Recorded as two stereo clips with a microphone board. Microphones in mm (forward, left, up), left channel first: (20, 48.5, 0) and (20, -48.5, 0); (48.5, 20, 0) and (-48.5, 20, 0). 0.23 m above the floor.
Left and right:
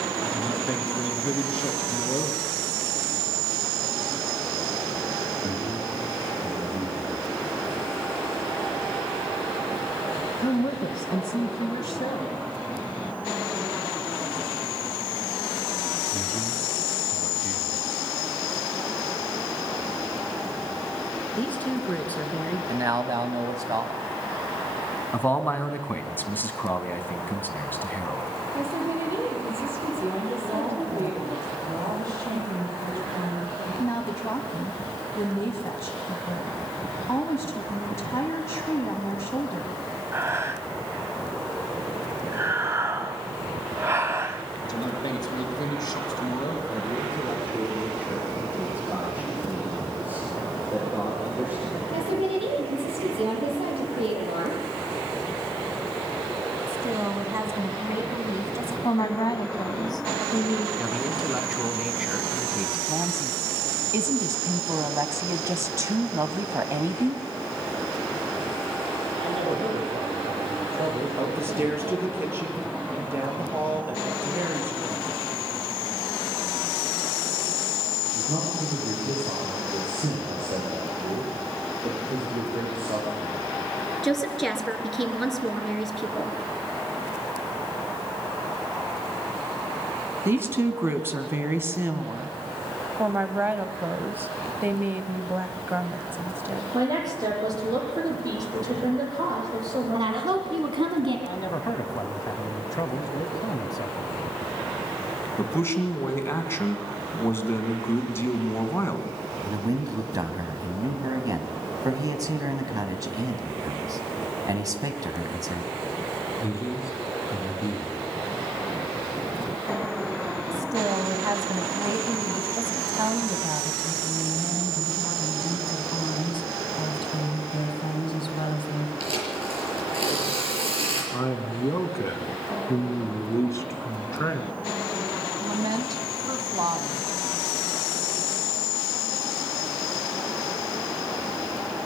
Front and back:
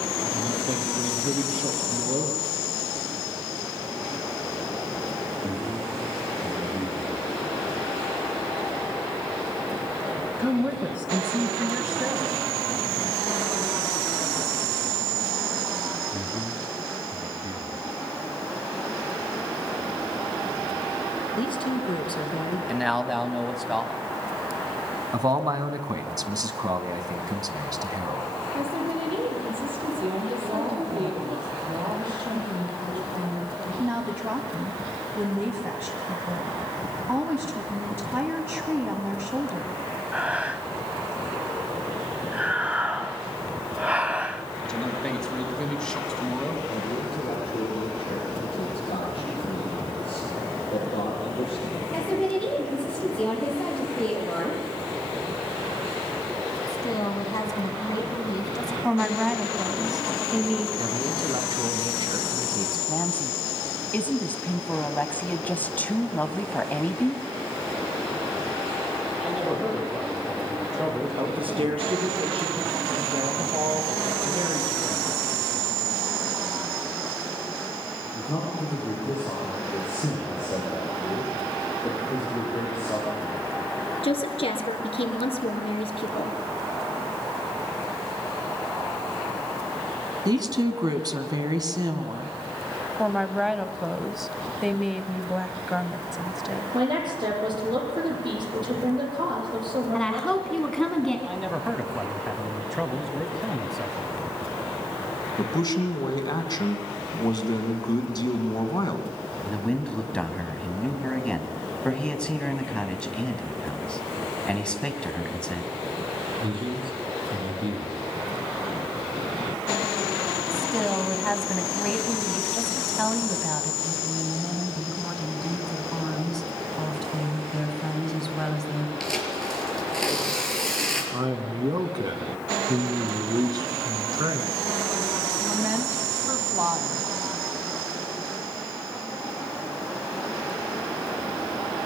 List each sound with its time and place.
0.3 s a man speaking: 165° left, 3 m
5.4 s a man speaking: 110° right, 9.5 m
10.4 s a woman speaking: 115° left, 2 m
16.1 s a man speaking: 160° left, 1.8 m
21.4 s a woman speaking: 20° left, 2.5 m
22.7 s a man speaking: 95° right, 1.3 m
25.1 s a man speaking: 150° left, 1.6 m
28.5 s a woman speaking: 155° right, 7 m
30.4 s a woman speaking: 140° right, 9 m
33.8 s a woman speaking: 130° left, 1.9 m
40.1 s breathing: 120° right, 1.2 m
44.6 s a man speaking: 80° left, 2 m
46.7 s a man speaking: 20° right, 7.5 m
51.9 s a woman speaking: 80° right, 7 m
56.7 s a woman speaking: 35° right, 2 m
58.8 s a woman speaking: 100° left, 2 m
60.8 s a man speaking: 175° right, 2 m
62.9 s a woman speaking: 60° right, 1.2 m
69.2 s a man speaking: 95° right, 7 m
71.2 s a man speaking: 155° right, 4.5 m
78.0 s a man speaking: 65° right, 6 m
84.0 s a woman speaking: straight ahead, 3 m
90.2 s a woman speaking: 150° right, 1.8 m
93.0 s a woman speaking: 100° right, 1.0 m
96.7 s a woman speaking: 140° right, 8.5 m
99.9 s a woman speaking: 80° right, 2 m
101.3 s a man speaking: 90° left, 1.4 m
105.4 s a man speaking: 30° left, 2.5 m
109.5 s a man speaking: 75° right, 1.8 m
116.4 s a man speaking: 150° left, 6 m
120.5 s a woman speaking: 90° right, 1.6 m
123.8 s a woman speaking: 85° left, 2.5 m
129.0 s tearing paper: 85° right, 5.5 m
131.1 s a man speaking: 140° left, 1.8 m
135.4 s a woman speaking: 115° right, 1.8 m